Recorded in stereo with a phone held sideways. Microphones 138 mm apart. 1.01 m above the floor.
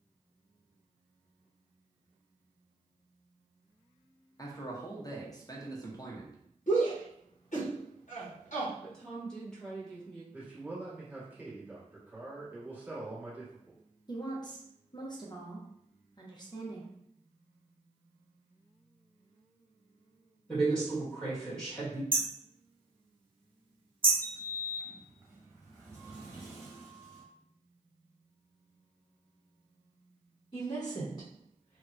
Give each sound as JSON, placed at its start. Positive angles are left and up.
{"t": 4.4, "sound": "a man speaking", "side_deg": 25, "distance_m": 0.8}
{"t": 6.7, "sound": "a shout", "side_deg": 60, "distance_m": 0.8}
{"t": 8.8, "sound": "a woman speaking", "side_deg": 5, "distance_m": 1.2}
{"t": 10.3, "sound": "a man speaking", "side_deg": -15, "distance_m": 1.5}
{"t": 14.1, "sound": "a woman speaking", "side_deg": 30, "distance_m": 0.6}
{"t": 20.5, "sound": "a woman speaking", "side_deg": 5, "distance_m": 1.5}
{"t": 22.1, "sound": "hammering", "side_deg": -40, "distance_m": 0.6}
{"t": 24.2, "sound": "a sliding door", "side_deg": -20, "distance_m": 1.1}
{"t": 30.5, "sound": "a woman speaking", "side_deg": 30, "distance_m": 0.9}